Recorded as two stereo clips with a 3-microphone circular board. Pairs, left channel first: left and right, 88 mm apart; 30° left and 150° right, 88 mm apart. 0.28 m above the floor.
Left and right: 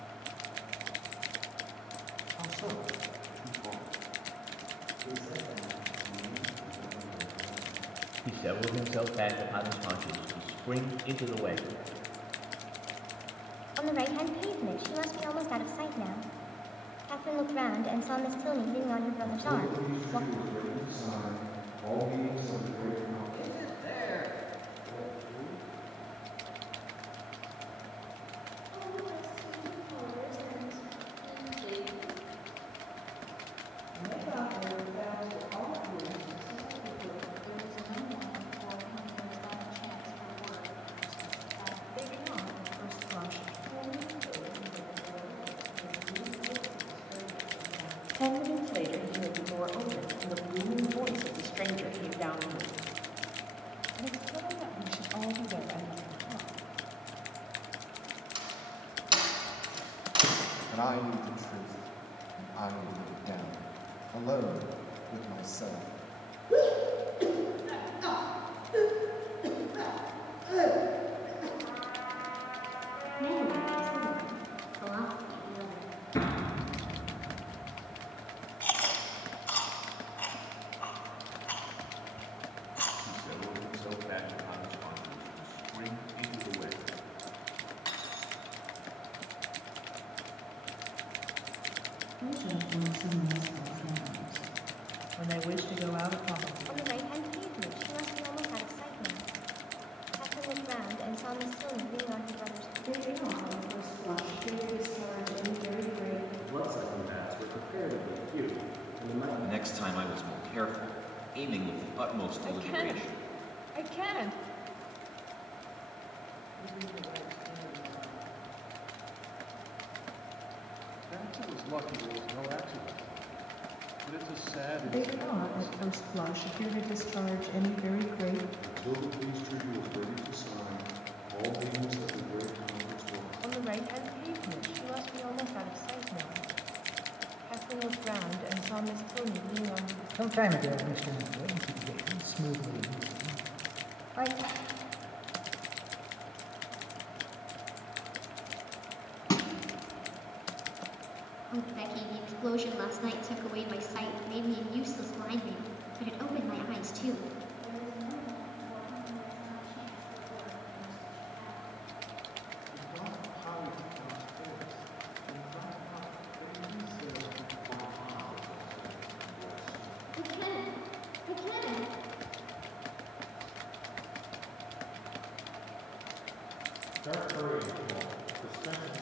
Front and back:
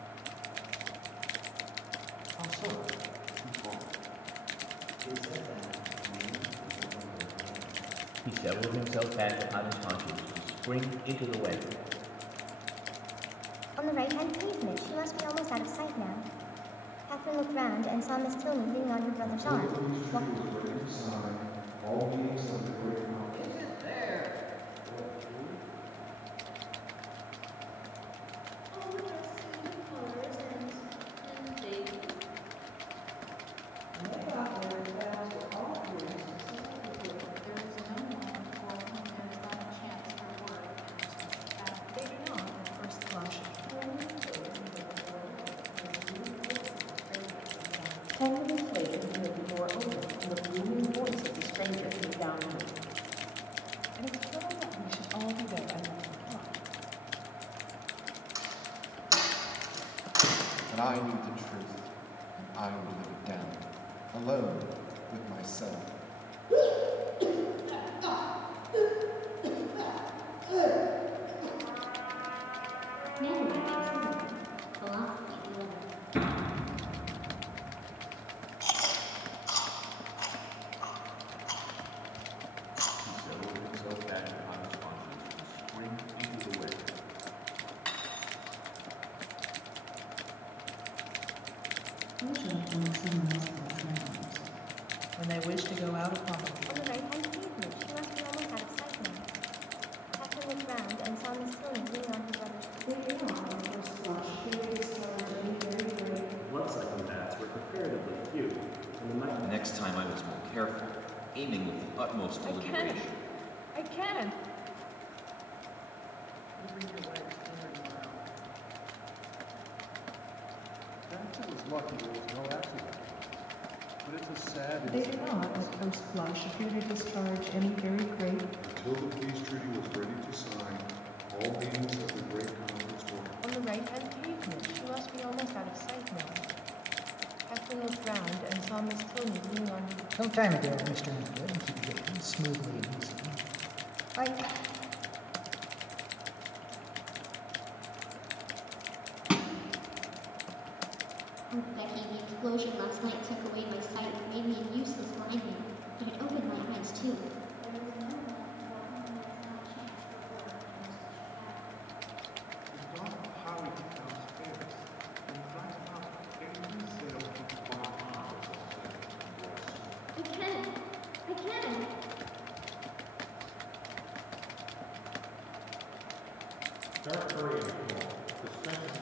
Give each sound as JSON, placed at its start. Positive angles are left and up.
{"t": 2.4, "sound": "a man speaking", "azimuth_deg": -125, "distance_m": 1.9}
{"t": 5.0, "sound": "a man speaking", "azimuth_deg": -75, "distance_m": 8.0}
{"t": 8.2, "sound": "a man speaking", "azimuth_deg": -135, "distance_m": 1.0}
{"t": 13.8, "sound": "a woman speaking", "azimuth_deg": 35, "distance_m": 0.9}
{"t": 19.2, "sound": "a man speaking", "azimuth_deg": -160, "distance_m": 5.0}
{"t": 23.3, "sound": "a man speaking", "azimuth_deg": 150, "distance_m": 2.5}
{"t": 28.7, "sound": "a woman speaking", "azimuth_deg": -65, "distance_m": 4.5}
{"t": 33.9, "sound": "a woman speaking", "azimuth_deg": -170, "distance_m": 6.0}
{"t": 37.4, "sound": "a woman speaking", "azimuth_deg": 85, "distance_m": 2.0}
{"t": 41.9, "sound": "a woman speaking", "azimuth_deg": -90, "distance_m": 1.5}
{"t": 43.7, "sound": "a woman speaking", "azimuth_deg": -85, "distance_m": 6.0}
{"t": 48.1, "sound": "a woman speaking", "azimuth_deg": 0, "distance_m": 1.4}
{"t": 54.0, "sound": "a woman speaking", "azimuth_deg": -25, "distance_m": 1.4}
{"t": 58.4, "sound": "a door slam", "azimuth_deg": -100, "distance_m": 2.0}
{"t": 60.7, "sound": "a man speaking", "azimuth_deg": 105, "distance_m": 1.5}
{"t": 66.5, "sound": "a shout", "azimuth_deg": -165, "distance_m": 5.0}
{"t": 71.6, "sound": "a trumpet", "azimuth_deg": -170, "distance_m": 7.5}
{"t": 73.2, "sound": "a woman speaking", "azimuth_deg": -150, "distance_m": 3.5}
{"t": 76.2, "sound": "an explosion", "azimuth_deg": 145, "distance_m": 2.5}
{"t": 78.6, "sound": "chewing", "azimuth_deg": 35, "distance_m": 1.6}
{"t": 83.0, "sound": "a man speaking", "azimuth_deg": -120, "distance_m": 1.9}
{"t": 87.8, "sound": "cutlery clinking", "azimuth_deg": 105, "distance_m": 1.1}
{"t": 92.2, "sound": "a woman speaking", "azimuth_deg": -55, "distance_m": 4.5}
{"t": 95.2, "sound": "a woman speaking", "azimuth_deg": -60, "distance_m": 1.5}
{"t": 96.7, "sound": "a woman speaking", "azimuth_deg": 25, "distance_m": 0.9}
{"t": 102.8, "sound": "a woman speaking", "azimuth_deg": -175, "distance_m": 5.0}
{"t": 106.4, "sound": "a man speaking", "azimuth_deg": -60, "distance_m": 2.5}
{"t": 109.4, "sound": "a man speaking", "azimuth_deg": -35, "distance_m": 1.5}
{"t": 112.5, "sound": "a woman speaking", "azimuth_deg": -20, "distance_m": 1.0}
{"t": 116.6, "sound": "a woman speaking", "azimuth_deg": -75, "distance_m": 2.5}
{"t": 121.1, "sound": "a man speaking", "azimuth_deg": -20, "distance_m": 1.4}
{"t": 124.8, "sound": "a woman speaking", "azimuth_deg": 75, "distance_m": 1.1}
{"t": 128.6, "sound": "a man speaking", "azimuth_deg": -65, "distance_m": 3.5}
{"t": 133.4, "sound": "a woman speaking", "azimuth_deg": -35, "distance_m": 0.9}
{"t": 140.2, "sound": "a man speaking", "azimuth_deg": -55, "distance_m": 0.9}
{"t": 144.4, "sound": "tapping", "azimuth_deg": -70, "distance_m": 6.0}
{"t": 149.3, "sound": "a snare drum", "azimuth_deg": 135, "distance_m": 0.8}
{"t": 151.5, "sound": "a woman speaking", "azimuth_deg": -175, "distance_m": 2.5}
{"t": 157.6, "sound": "a woman speaking", "azimuth_deg": -125, "distance_m": 6.5}
{"t": 162.7, "sound": "a man speaking", "azimuth_deg": 110, "distance_m": 3.0}
{"t": 167.7, "sound": "a man speaking", "azimuth_deg": 135, "distance_m": 4.0}
{"t": 170.2, "sound": "a woman speaking", "azimuth_deg": 135, "distance_m": 3.5}
{"t": 177.0, "sound": "a man speaking", "azimuth_deg": 140, "distance_m": 4.0}